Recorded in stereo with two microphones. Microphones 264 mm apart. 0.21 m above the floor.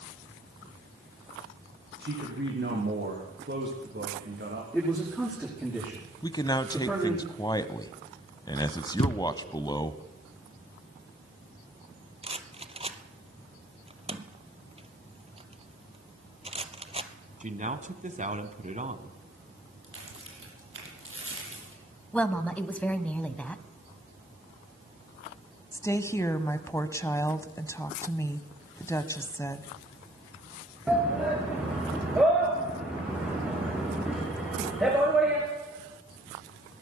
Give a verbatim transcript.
She could read no more, closed the book, and got up. It was a constant condition. We can now take things quietly, and as it's your watch below, she now took this out and put it on. Well, Mama, it was very nearly that. Stay here, my poor child, and talk to me, the Duchess said. Oh!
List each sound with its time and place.
2.0 s a man speaking: 40° right (ahead or behind), 7.5 m
4.7 s a man speaking: centre (ahead or behind), 8.5 m
6.2 s a man speaking: 15° left (ahead or behind), 1.1 m
9.0 s a thud: 60° left (ahead or behind), 1.5 m
12.2 s a rattle: 25° right (ahead or behind), 1.2 m
17.4 s a man speaking: 30° right (ahead or behind), 1.8 m
19.8 s a crack: 50° right (ahead or behind), 6.5 m
22.1 s a woman speaking: 5° left (ahead or behind), 1.3 m
25.7 s a woman speaking: 10° left (ahead or behind), 1.2 m
30.9 s a shout: 5° right (ahead or behind), 4.5 m